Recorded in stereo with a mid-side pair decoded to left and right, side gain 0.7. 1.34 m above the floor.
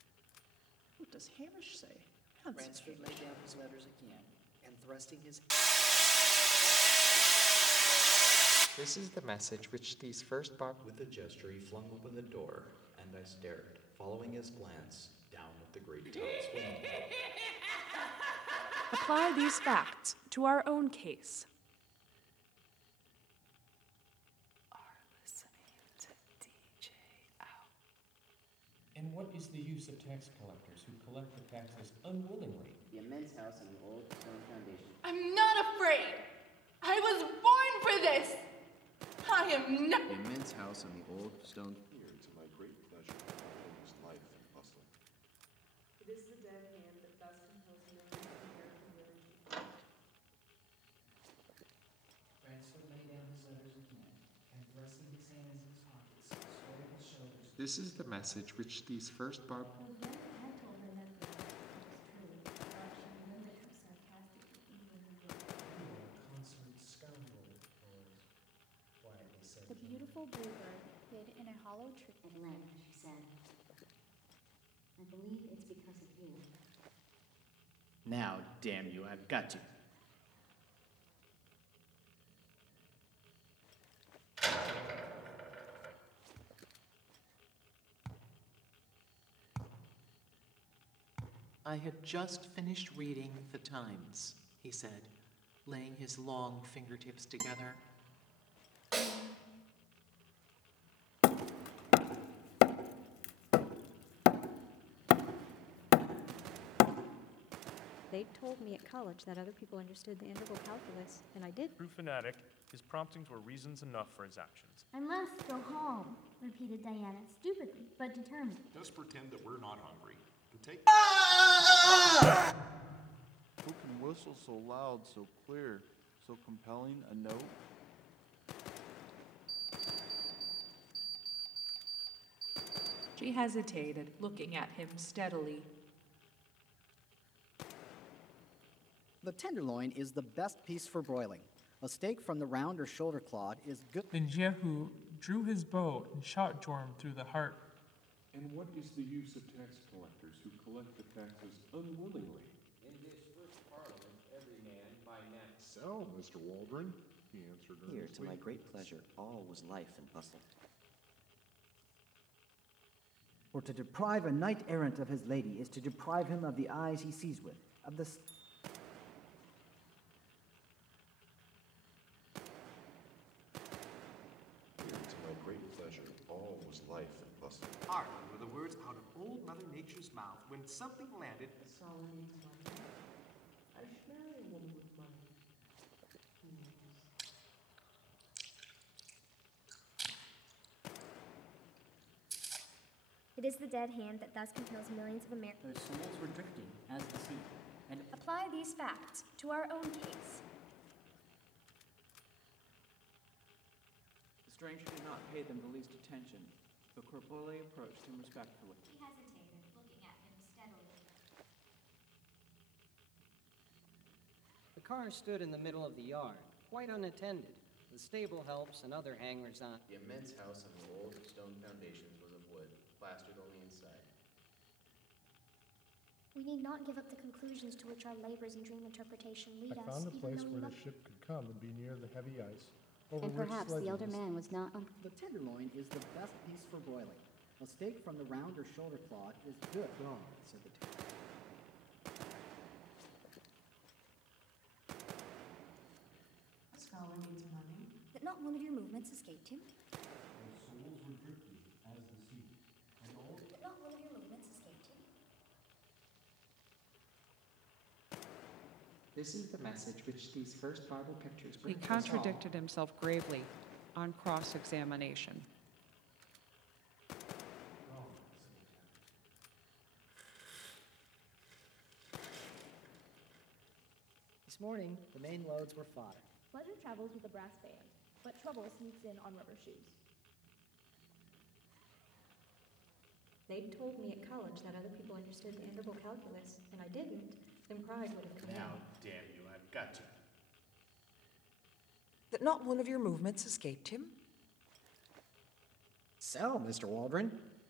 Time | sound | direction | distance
1.0 | a woman speaking | 45° right | 2 m
2.5 | a man speaking | 35° right | 3 m
5.5 | hammering | 30° right | 1.5 m
8.8 | a man speaking | 5° right | 1.4 m
10.8 | a man speaking | 45° right | 5.5 m
16.1 | laughter | 30° right | 2 m
18.9 | a woman speaking | 35° right | 0.6 m
24.7 | whispering | 45° right | 1.4 m
28.9 | a man speaking | 25° right | 6.5 m
32.9 | a man speaking | 45° right | 3.5 m
35.0 | a shout | 50° right | 4 m
40.1 | a man speaking | 5° right | 1.9 m
41.9 | a man speaking | 70° right | 3.5 m
46.0 | a woman speaking | 45° right | 5 m
49.5 | a microwave | 50° right | 1.9 m
52.4 | a man speaking | 45° right | 9 m
57.6 | a man speaking | 15° right | 3 m
59.8 | a woman speaking | 65° right | 9.5 m
65.6 | a man speaking | 40° right | 6 m
69.7 | a woman speaking | 30° right | 1.7 m
72.2 | a woman speaking | 50° right | 4 m
78.0 | a man speaking | 55° right | 1.7 m
84.4 | a door slam | 35° right | 4.5 m
86.4 | a thud | 20° right | 4 m
91.7 | a woman speaking | 30° right | 1.7 m
97.4 | a guitar | 55° right | 2.5 m
98.9 | a snare drum | 35° right | 6 m
101.2 | hammering | 70° left | 0.8 m
108.1 | a woman speaking | 45° left | 0.7 m
111.8 | a man speaking | 40° left | 0.9 m
114.9 | a woman speaking | straight ahead | 1.5 m
118.7 | a man speaking | 20° right | 3.5 m
120.9 | a scream | 10° right | 0.9 m
123.7 | a man speaking | 65° right | 0.6 m
129.5 | an alarm clock | 20° right | 1.7 m
133.2 | a woman speaking | 50° right | 2 m
139.2 | a man speaking | 10° left | 0.5 m
144.1 | a woman speaking | 20° left | 1.1 m
148.3 | a man speaking | 55° right | 2.5 m
152.8 | a man speaking | 55° right | 5 m
155.6 | a man speaking | 55° right | 1.2 m
157.9 | a man speaking | 45° right | 1.6 m
163.5 | a man speaking | 30° right | 0.8 m
168.3 | a bell | 50° right | 3 m
174.8 | a man speaking | 65° right | 4 m
177.9 | a man speaking | 25° right | 4 m
181.6 | a woman speaking | 60° right | 5.5 m
187.2 | chewing | 30° right | 6.5 m
193.4 | a woman speaking | 35° right | 1.1 m
195.6 | a man speaking | 20° right | 3.5 m
198.1 | a woman speaking | 20° right | 2.5 m
204.5 | a woman speaking | 55° right | 2 m
208.8 | a woman speaking | 45° right | 9.5 m
214.8 | a man speaking | 65° right | 1.1 m
219.9 | a man speaking | 65° right | 5 m
226.3 | a woman speaking | 60° right | 2.5 m
229.7 | a man speaking | 15° left | 1.1 m
233.2 | a woman speaking | 10° right | 0.9 m
235.0 | a man speaking | 60° right | 1.4 m
240.0 | a man speaking | 55° right | 1.6 m
246.7 | a woman speaking | 65° right | 8.5 m
248.1 | a woman speaking | 55° right | 2 m
250.4 | a man speaking | 30° right | 6.5 m
253.5 | a woman speaking | 40° right | 9 m
259.2 | a man speaking | 65° right | 3 m
261.7 | a woman speaking | 65° right | 0.5 m
267.9 | a man speaking | 50° right | 8.5 m
270.1 | tearing paper | 35° right | 5.5 m
274.5 | a man speaking | 55° right | 1.4 m
276.5 | a woman speaking | 60° right | 1.4 m
283.5 | a woman speaking | 65° right | 4 m
288.4 | a man speaking | 55° right | 6 m
292.3 | a woman speaking | 45° left | 0.8 m
296.2 | a man speaking | 40° right | 1.0 m